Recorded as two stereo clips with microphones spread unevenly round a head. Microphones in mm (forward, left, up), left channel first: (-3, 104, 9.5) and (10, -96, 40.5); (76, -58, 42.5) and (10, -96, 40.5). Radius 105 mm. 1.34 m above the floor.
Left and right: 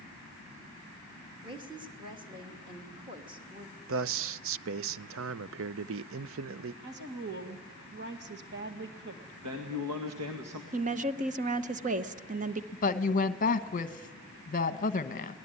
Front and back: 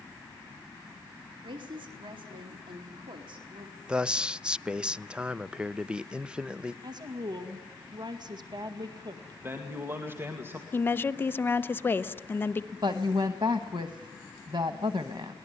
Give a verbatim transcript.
Races, wrestling, and courts were... Thus, space and time appear to be infinitely... As a rule, rice is badly cooked. Then you will understand that some... He measured these around his waist, and then... Be- but you went back with that other man.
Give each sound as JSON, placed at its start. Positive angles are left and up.
{"t": 1.4, "sound": "a woman speaking", "azimuth_deg": -155, "distance_m": 3.0}
{"t": 3.9, "sound": "a man speaking", "azimuth_deg": -70, "distance_m": 0.6}
{"t": 6.8, "sound": "a woman speaking", "azimuth_deg": -125, "distance_m": 2.0}
{"t": 9.4, "sound": "a man speaking", "azimuth_deg": -90, "distance_m": 2.0}
{"t": 10.7, "sound": "a woman speaking", "azimuth_deg": -35, "distance_m": 1.0}
{"t": 12.7, "sound": "a woman speaking", "azimuth_deg": 150, "distance_m": 1.0}